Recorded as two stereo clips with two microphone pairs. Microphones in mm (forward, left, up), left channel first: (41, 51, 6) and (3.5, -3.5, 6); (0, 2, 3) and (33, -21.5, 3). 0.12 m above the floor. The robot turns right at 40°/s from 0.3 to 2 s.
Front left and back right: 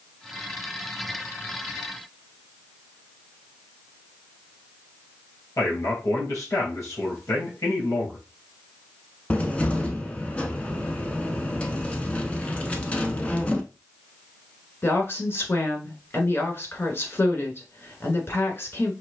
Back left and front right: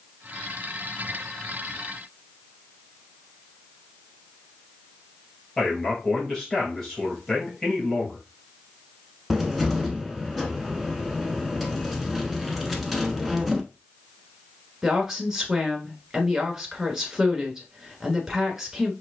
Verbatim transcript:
I am not going to stand this sort of thing any longer. The oxen swam, and the ox carts floated, and the packs came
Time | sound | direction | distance
5.6 | a man speaking | 75° left | 2.5 m
9.3 | a cupboard door | 60° left | 0.8 m
14.8 | a woman speaking | 45° left | 1.3 m